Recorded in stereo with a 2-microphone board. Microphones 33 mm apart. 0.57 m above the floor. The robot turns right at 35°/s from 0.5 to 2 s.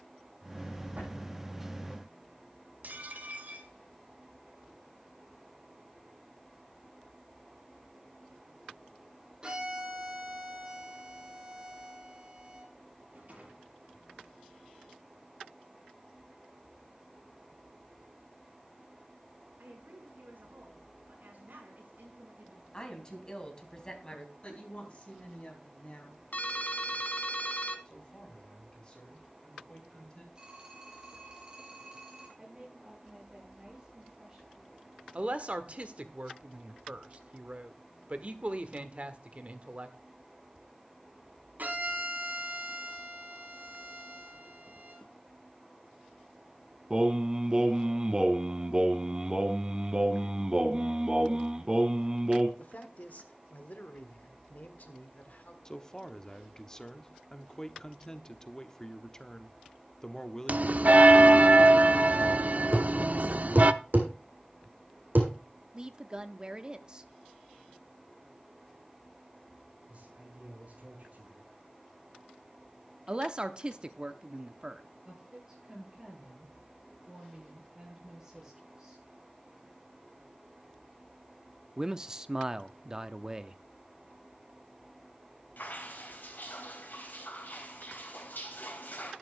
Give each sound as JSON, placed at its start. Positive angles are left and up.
{"t": 1.0, "sound": "a drawer", "side_deg": -40, "distance_m": 9.0}
{"t": 2.8, "sound": "dishes clattering", "side_deg": -65, "distance_m": 1.6}
{"t": 9.4, "sound": "a violin", "side_deg": -25, "distance_m": 5.5}
{"t": 13.1, "sound": "a rattle", "side_deg": -40, "distance_m": 6.5}
{"t": 19.6, "sound": "a woman speaking", "side_deg": -65, "distance_m": 6.0}
{"t": 22.7, "sound": "a woman speaking", "side_deg": 25, "distance_m": 3.5}
{"t": 24.4, "sound": "a woman speaking", "side_deg": 40, "distance_m": 5.0}
{"t": 26.3, "sound": "a ringtone", "side_deg": 55, "distance_m": 1.8}
{"t": 27.9, "sound": "a man speaking", "side_deg": 30, "distance_m": 5.0}
{"t": 30.4, "sound": "a phone ringing", "side_deg": -25, "distance_m": 5.5}
{"t": 32.4, "sound": "a woman speaking", "side_deg": -10, "distance_m": 9.5}
{"t": 35.1, "sound": "a woman speaking", "side_deg": -45, "distance_m": 1.3}
{"t": 41.6, "sound": "a violin", "side_deg": -60, "distance_m": 3.0}
{"t": 46.9, "sound": "singing", "side_deg": -30, "distance_m": 1.3}
{"t": 52.6, "sound": "a man speaking", "side_deg": 55, "distance_m": 1.5}
{"t": 55.6, "sound": "a man speaking", "side_deg": 15, "distance_m": 1.0}
{"t": 60.5, "sound": "a bell", "side_deg": -55, "distance_m": 0.7}
{"t": 62.7, "sound": "a thud", "side_deg": -65, "distance_m": 3.0}
{"t": 65.7, "sound": "a woman speaking", "side_deg": -25, "distance_m": 0.8}
{"t": 69.9, "sound": "a man speaking", "side_deg": -40, "distance_m": 5.5}
{"t": 73.1, "sound": "a woman speaking", "side_deg": -30, "distance_m": 0.8}
{"t": 75.0, "sound": "a woman speaking", "side_deg": -15, "distance_m": 9.5}
{"t": 81.8, "sound": "a man speaking", "side_deg": -20, "distance_m": 0.6}
{"t": 85.6, "sound": "dripping", "side_deg": 75, "distance_m": 3.5}